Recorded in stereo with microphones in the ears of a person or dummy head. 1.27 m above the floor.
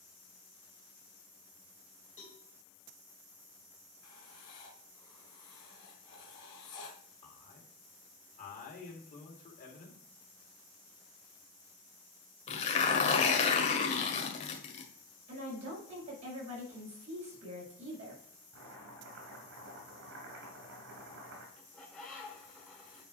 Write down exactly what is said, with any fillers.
I, influencer evident. And I don't think that everybody can see spirits either.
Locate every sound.
2.2 s a cowbell: 30° left (ahead or behind), 2.5 m
4.0 s writing: 25° left (ahead or behind), 2 m
7.2 s a man speaking: 40° left (ahead or behind), 2 m
12.5 s tearing paper: 35° left (ahead or behind), 1.5 m
15.3 s a woman speaking: 40° right (ahead or behind), 5.5 m
18.5 s chopping: 65° right (ahead or behind), 3 m
21.6 s a bird: 5° left (ahead or behind), 1.4 m